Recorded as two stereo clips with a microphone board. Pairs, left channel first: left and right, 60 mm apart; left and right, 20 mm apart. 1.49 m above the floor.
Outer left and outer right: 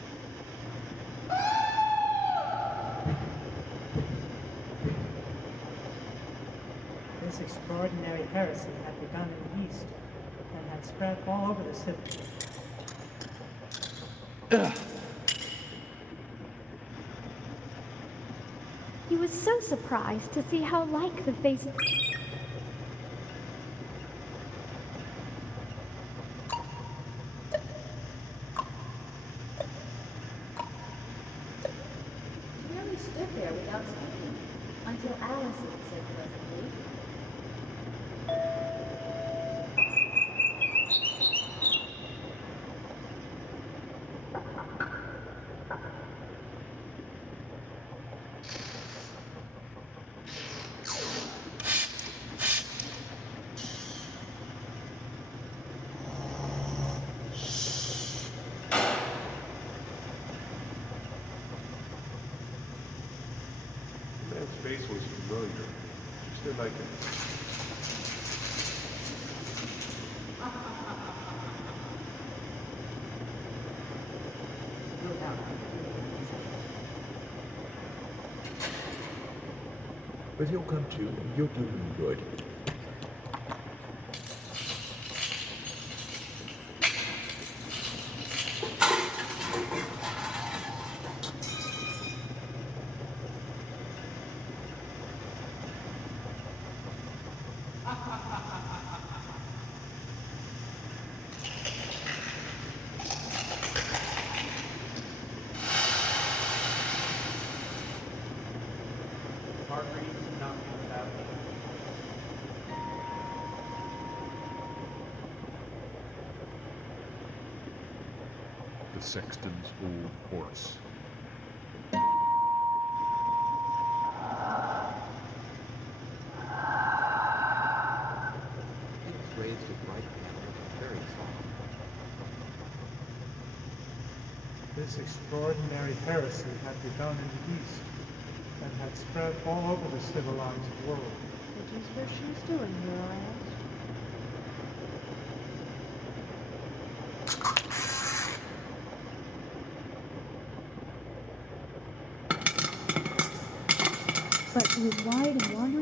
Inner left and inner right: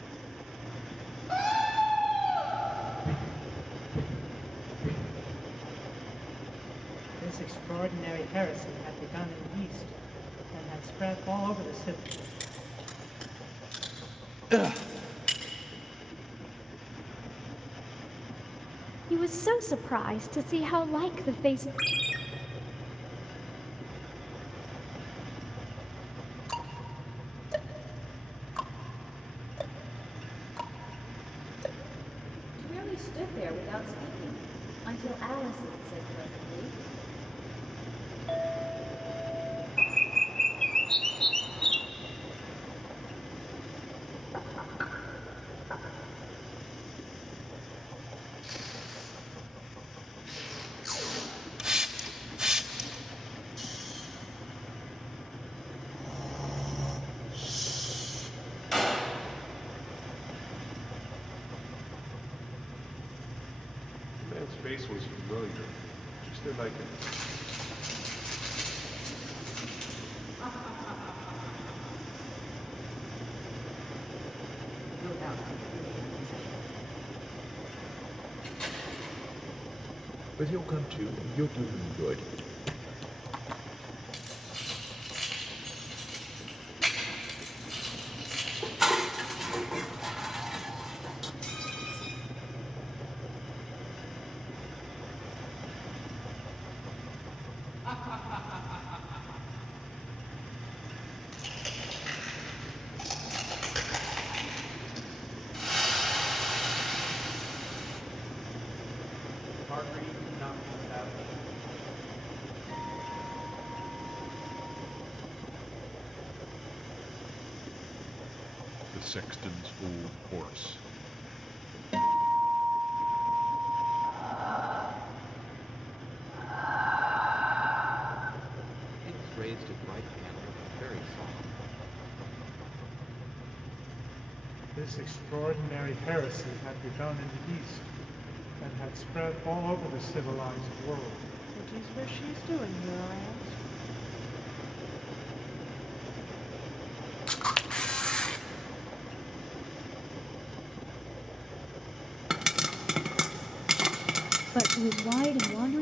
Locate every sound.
1.3 s a scream: 75° left (ahead or behind), 8 m
3.0 s a thud: 65° left (ahead or behind), 4.5 m
7.2 s a man speaking: 60° left (ahead or behind), 1.8 m
12.1 s crushing: 70° left (ahead or behind), 4 m
14.5 s a gasp: 20° right (ahead or behind), 0.8 m
19.1 s a woman speaking: 30° left (ahead or behind), 0.7 m
21.8 s a ringtone: 25° left (ahead or behind), 1.5 m
26.5 s ticking: 35° left (ahead or behind), 1.8 m
32.6 s a woman speaking: 65° left (ahead or behind), 3.5 m
38.3 s a clink: 10° left (ahead or behind), 1.6 m
39.8 s a bird: 35° left (ahead or behind), 0.6 m
44.3 s knocking: 35° left (ahead or behind), 5.5 m
48.4 s tape being pulled: 10° left (ahead or behind), 5.5 m
51.6 s a hiss: 25° right (ahead or behind), 2.5 m
53.6 s snoring: 10° left (ahead or behind), 1.4 m
58.7 s a gunshot: 20° left (ahead or behind), 2.5 m
64.2 s a man speaking: 40° left (ahead or behind), 2.5 m
67.0 s crumpling: 60° left (ahead or behind), 7 m
70.4 s laughter: 5° right (ahead or behind), 4 m
75.0 s a man speaking: 50° left (ahead or behind), 5 m
78.4 s tape being pulled: 70° left (ahead or behind), 8 m
80.4 s a man speaking: 45° right (ahead or behind), 1.4 m
82.3 s footsteps: 10° left (ahead or behind), 1.6 m; by 84.0 s 30° left (ahead or behind), 2 m
84.1 s keys jangling: 20° left (ahead or behind), 5.5 m
88.6 s dishes clattering: 15° right (ahead or behind), 0.8 m
91.4 s dishes clattering: 70° left (ahead or behind), 3 m
97.8 s laughter: 50° left (ahead or behind), 9 m
101.3 s crushing: 30° left (ahead or behind), 8 m
105.5 s a splash: 25° left (ahead or behind), 3 m
109.7 s a man speaking: 25° left (ahead or behind), 5 m
112.7 s a guitar: 25° left (ahead or behind), 9.5 m
118.9 s a man speaking: 65° right (ahead or behind), 0.5 m
121.9 s a guitar: 60° right (ahead or behind), 1.6 m
124.0 s breathing: 55° right (ahead or behind), 1.0 m
129.0 s a man speaking: 70° right (ahead or behind), 1.4 m
134.8 s a man speaking: 60° left (ahead or behind), 1.6 m
141.6 s a woman speaking: 80° left, 1.1 m
147.3 s a camera shutter: 50° left (ahead or behind), 0.7 m
152.3 s a pop: 25° right (ahead or behind), 0.8 m
154.6 s a woman speaking: 60° left (ahead or behind), 0.6 m